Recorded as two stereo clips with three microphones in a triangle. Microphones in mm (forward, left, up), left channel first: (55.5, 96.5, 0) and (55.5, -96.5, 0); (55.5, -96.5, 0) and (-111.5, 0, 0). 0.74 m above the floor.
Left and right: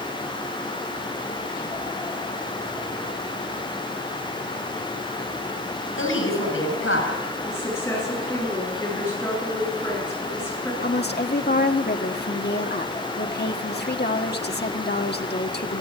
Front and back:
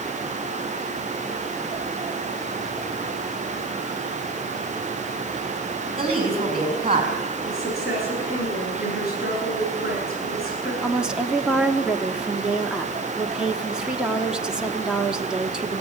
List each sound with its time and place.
6.0 s a woman speaking: 90° left, 5.5 m
7.5 s a woman speaking: 10° left, 9.5 m
10.8 s a woman speaking: 65° left, 1.5 m